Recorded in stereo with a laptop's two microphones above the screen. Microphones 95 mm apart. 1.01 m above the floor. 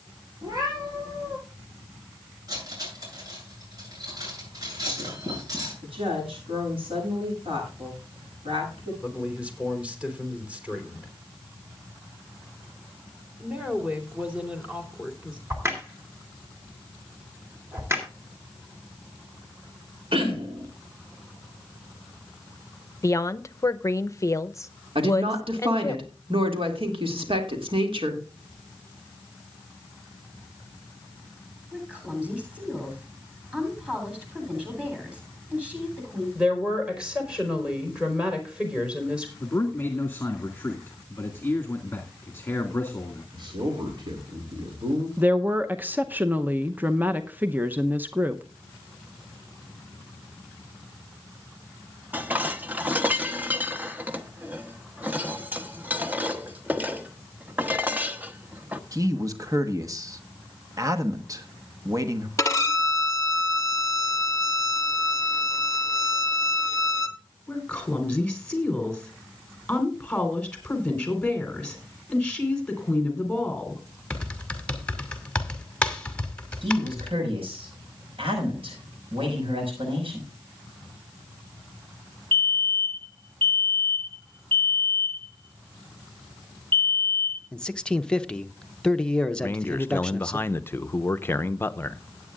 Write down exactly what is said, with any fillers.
The judge, growing suddenly thoughtful, rapped with... Suddenly his form stiffened and straightened. Merriwick was in an awkward position. Beyond were green fields, I did woods, not define it, nor do I think you suspect its nature. We're clumsy seals, unpolished provincial bears, and she's the queen. There were exceptionally dramatic figures in this. The brute made no sign of retreat, but its ears went back, its hair bristled. Silver tipped into a boom. There were exceptionally dramatic figures in this group. He was courteous, adamant, waiting. We're clumsy seals, unpolished provincial bears, and she's the queen of the ball. He was courteous, adamant, waiting her explanation. In sixteen fifty, thirty years after the introduction of... Rangers fell in behind the two who were carrying Butler.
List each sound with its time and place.
0.4 s a cat meowing: 45° right (ahead or behind), 8.5 m
2.5 s cutlery clinking: 40° right (ahead or behind), 9 m
5.8 s a woman speaking: 75° right (ahead or behind), 8.5 m
9.0 s a man speaking: 15° right (ahead or behind), 3.5 m
13.4 s a woman speaking: 15° right (ahead or behind), 3.5 m
15.5 s a crack: 30° right (ahead or behind), 2.0 m
20.1 s throat clearing: 75° right (ahead or behind), 3 m
23.0 s a woman speaking: 35° left (ahead or behind), 0.7 m
24.9 s a woman speaking: 70° right (ahead or behind), 2.5 m
31.7 s a woman speaking: 15° right (ahead or behind), 3.5 m
36.4 s a woman speaking: 10° right (ahead or behind), 4.5 m
39.4 s a man speaking: 20° left (ahead or behind), 2 m
43.3 s a man speaking: 55° right (ahead or behind), 2.5 m
45.2 s a woman speaking: 20° right (ahead or behind), 0.8 m
52.1 s dishes clattering: 15° right (ahead or behind), 1.0 m
58.9 s a man speaking: 35° right (ahead or behind), 1.2 m
62.4 s a violin: 35° left (ahead or behind), 0.8 m
67.5 s a woman speaking: 10° left (ahead or behind), 4 m
74.1 s typing on a keyboard: 10° left (ahead or behind), 2.5 m
76.6 s a man speaking: 75° right (ahead or behind), 5.5 m
82.3 s a fire alarm: 65° right (ahead or behind), 2.5 m
87.5 s a man speaking: 10° left (ahead or behind), 0.7 m
89.4 s a man speaking: 25° left (ahead or behind), 0.6 m